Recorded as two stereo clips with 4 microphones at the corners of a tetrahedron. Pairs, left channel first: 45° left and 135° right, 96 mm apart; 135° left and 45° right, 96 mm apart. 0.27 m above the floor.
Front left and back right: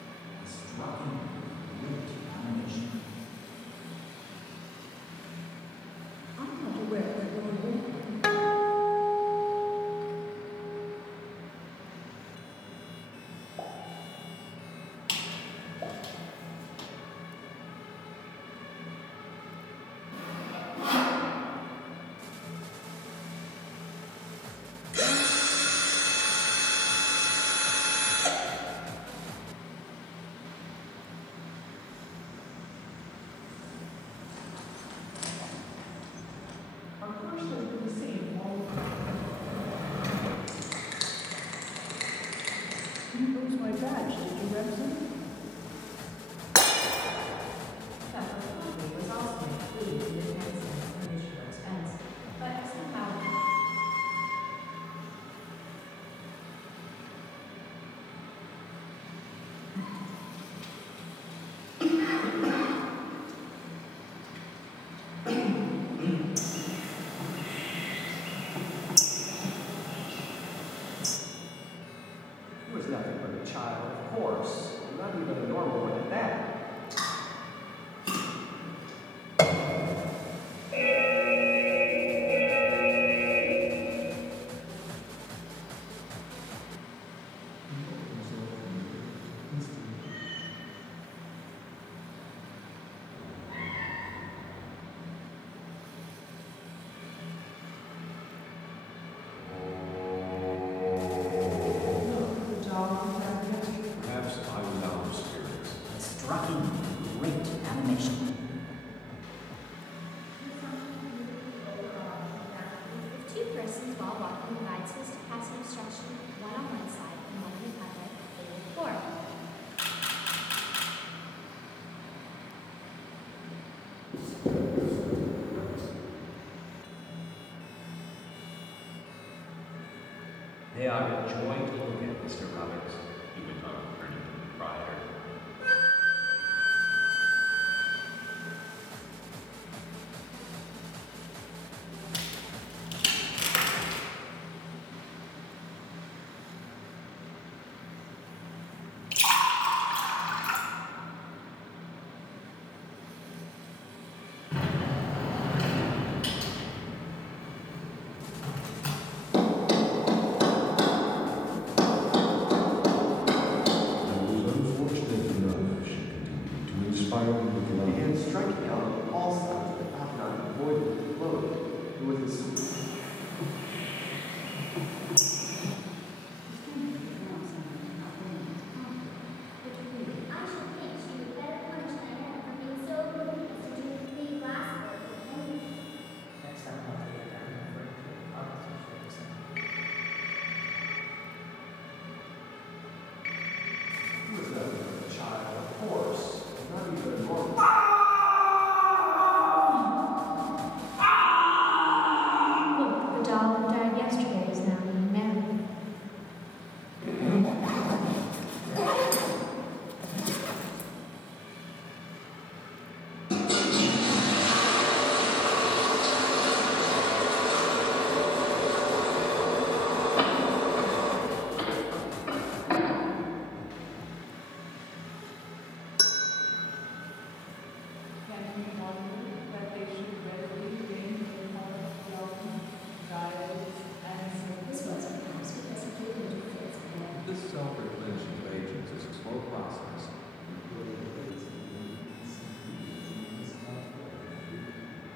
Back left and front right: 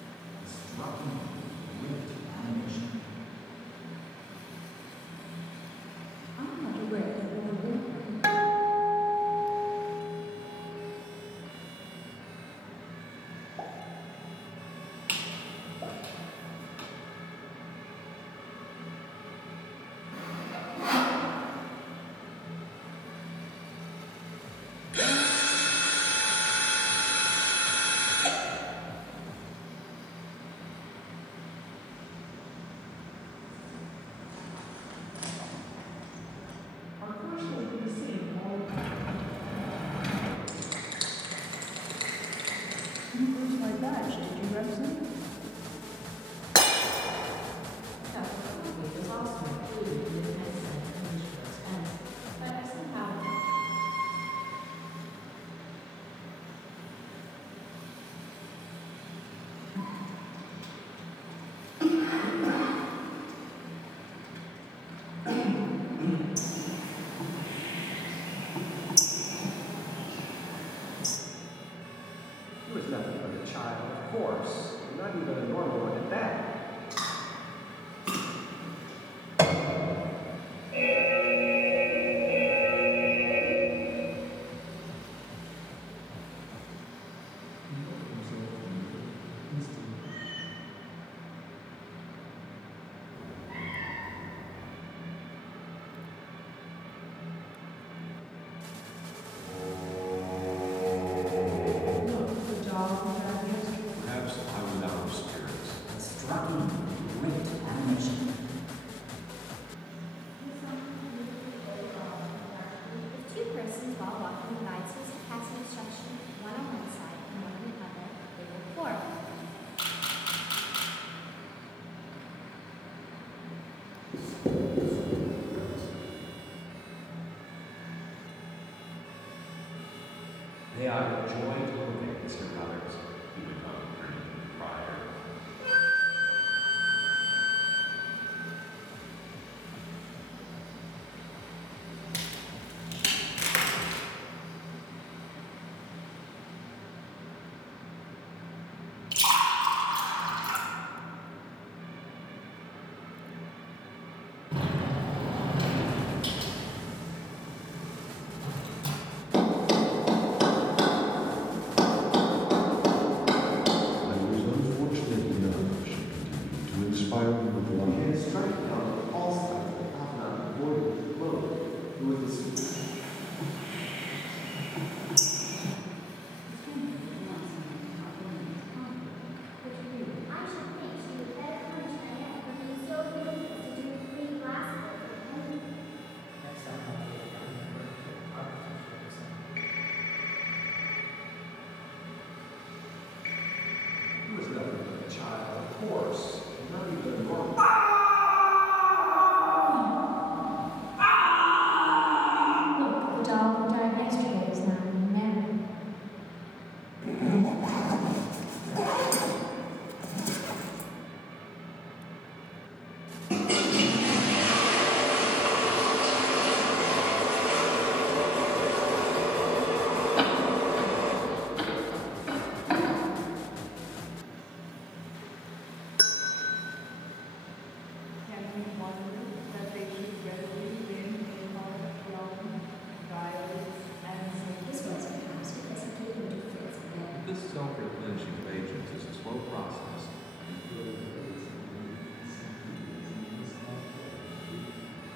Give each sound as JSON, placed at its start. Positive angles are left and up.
{"t": 0.3, "sound": "a man speaking", "azimuth_deg": 55, "distance_m": 2.5}
{"t": 6.4, "sound": "a woman speaking", "azimuth_deg": 125, "distance_m": 1.0}
{"t": 8.2, "sound": "a guitar", "azimuth_deg": -30, "distance_m": 0.7}
{"t": 13.6, "sound": "a pop", "azimuth_deg": -115, "distance_m": 1.3}
{"t": 15.1, "sound": "a squeak", "azimuth_deg": 25, "distance_m": 0.7}
{"t": 20.1, "sound": "sawing", "azimuth_deg": 50, "distance_m": 1.9}
{"t": 24.9, "sound": "a drill", "azimuth_deg": -170, "distance_m": 0.7}
{"t": 31.9, "sound": "crumpling", "azimuth_deg": 30, "distance_m": 2.0}
{"t": 37.0, "sound": "a woman speaking", "azimuth_deg": -25, "distance_m": 1.2}
{"t": 38.7, "sound": "a sliding door", "azimuth_deg": -150, "distance_m": 0.5}
{"t": 40.5, "sound": "a finger snap", "azimuth_deg": -45, "distance_m": 1.8}
{"t": 43.1, "sound": "a woman speaking", "azimuth_deg": 25, "distance_m": 0.9}
{"t": 46.5, "sound": "breaking glass", "azimuth_deg": 90, "distance_m": 2.0}
{"t": 48.0, "sound": "a woman speaking", "azimuth_deg": -10, "distance_m": 2.0}
{"t": 53.2, "sound": "a violin", "azimuth_deg": 45, "distance_m": 2.5}
{"t": 59.8, "sound": "a cough", "azimuth_deg": -35, "distance_m": 1.4}
{"t": 66.4, "sound": "a bird", "azimuth_deg": 140, "distance_m": 0.6}
{"t": 72.7, "sound": "a man speaking", "azimuth_deg": -175, "distance_m": 1.0}
{"t": 76.9, "sound": "chewing", "azimuth_deg": 30, "distance_m": 1.7}
{"t": 79.4, "sound": "a piano", "azimuth_deg": 5, "distance_m": 0.6}
{"t": 80.7, "sound": "an alarm", "azimuth_deg": 90, "distance_m": 2.5}
{"t": 87.7, "sound": "a man speaking", "azimuth_deg": 0, "distance_m": 2.0}
{"t": 90.0, "sound": "a cat meowing", "azimuth_deg": 35, "distance_m": 2.5}
{"t": 93.1, "sound": "a cat meowing", "azimuth_deg": 30, "distance_m": 2.5}
{"t": 99.4, "sound": "singing", "azimuth_deg": 50, "distance_m": 2.5}
{"t": 102.0, "sound": "a woman speaking", "azimuth_deg": 90, "distance_m": 2.0}
{"t": 104.0, "sound": "a man speaking", "azimuth_deg": 35, "distance_m": 1.4}
{"t": 105.9, "sound": "a man speaking", "azimuth_deg": -40, "distance_m": 1.1}
{"t": 110.4, "sound": "a woman speaking", "azimuth_deg": 10, "distance_m": 2.0}
{"t": 113.1, "sound": "a woman speaking", "azimuth_deg": 165, "distance_m": 0.9}
{"t": 119.8, "sound": "a camera shutter", "azimuth_deg": 110, "distance_m": 0.9}
{"t": 124.1, "sound": "writing", "azimuth_deg": 50, "distance_m": 2.0}
{"t": 130.7, "sound": "a man speaking", "azimuth_deg": -20, "distance_m": 1.0}
{"t": 135.6, "sound": "a flute", "azimuth_deg": 110, "distance_m": 0.8}
{"t": 142.1, "sound": "a crack", "azimuth_deg": 75, "distance_m": 1.3}
{"t": 149.1, "sound": "a splash", "azimuth_deg": -25, "distance_m": 1.2}
{"t": 154.5, "sound": "a sliding door", "azimuth_deg": -30, "distance_m": 1.3}
{"t": 159.3, "sound": "a thud", "azimuth_deg": 40, "distance_m": 1.5}
{"t": 164.1, "sound": "a man speaking", "azimuth_deg": -170, "distance_m": 1.0}
{"t": 167.8, "sound": "a man speaking", "azimuth_deg": 140, "distance_m": 1.3}
{"t": 172.6, "sound": "a bird", "azimuth_deg": 60, "distance_m": 0.8}
{"t": 176.5, "sound": "a woman speaking", "azimuth_deg": 20, "distance_m": 2.5}
{"t": 180.3, "sound": "a woman speaking", "azimuth_deg": 20, "distance_m": 2.5}
{"t": 186.4, "sound": "a man speaking", "azimuth_deg": 20, "distance_m": 2.5}
{"t": 189.6, "sound": "a phone ringing", "azimuth_deg": 125, "distance_m": 0.6}
{"t": 194.3, "sound": "a man speaking", "azimuth_deg": 90, "distance_m": 2.0}
{"t": 197.6, "sound": "a scream", "azimuth_deg": 80, "distance_m": 2.5}
{"t": 202.7, "sound": "a woman speaking", "azimuth_deg": -35, "distance_m": 1.3}
{"t": 207.0, "sound": "a zipper", "azimuth_deg": 105, "distance_m": 0.5}
{"t": 213.3, "sound": "a toilet flushing", "azimuth_deg": 25, "distance_m": 1.0}
{"t": 220.2, "sound": "a door slam", "azimuth_deg": 25, "distance_m": 1.1}
{"t": 226.0, "sound": "a bell", "azimuth_deg": 65, "distance_m": 0.6}
{"t": 228.3, "sound": "a woman speaking", "azimuth_deg": 65, "distance_m": 1.7}
{"t": 234.7, "sound": "a woman speaking", "azimuth_deg": 85, "distance_m": 2.5}
{"t": 237.1, "sound": "a man speaking", "azimuth_deg": 55, "distance_m": 1.2}
{"t": 240.7, "sound": "a man speaking", "azimuth_deg": -35, "distance_m": 2.5}